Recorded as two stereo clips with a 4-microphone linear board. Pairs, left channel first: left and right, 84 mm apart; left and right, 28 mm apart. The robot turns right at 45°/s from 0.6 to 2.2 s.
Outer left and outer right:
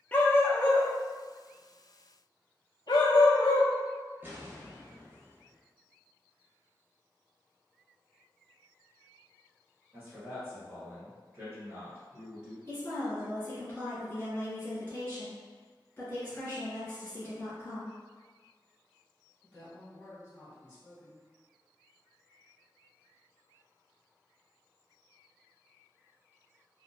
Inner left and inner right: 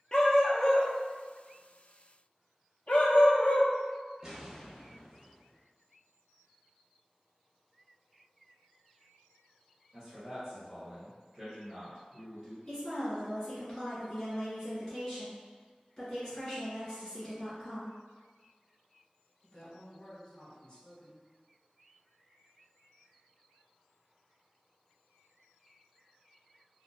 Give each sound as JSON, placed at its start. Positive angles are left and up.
{"t": 0.1, "sound": "a dog barking", "side_deg": 20, "distance_m": 0.6}
{"t": 4.2, "sound": "an explosion", "side_deg": -25, "distance_m": 0.9}
{"t": 9.9, "sound": "a man speaking", "side_deg": -25, "distance_m": 1.8}
{"t": 12.7, "sound": "a woman speaking", "side_deg": 25, "distance_m": 1.8}
{"t": 19.4, "sound": "a woman speaking", "side_deg": 20, "distance_m": 1.5}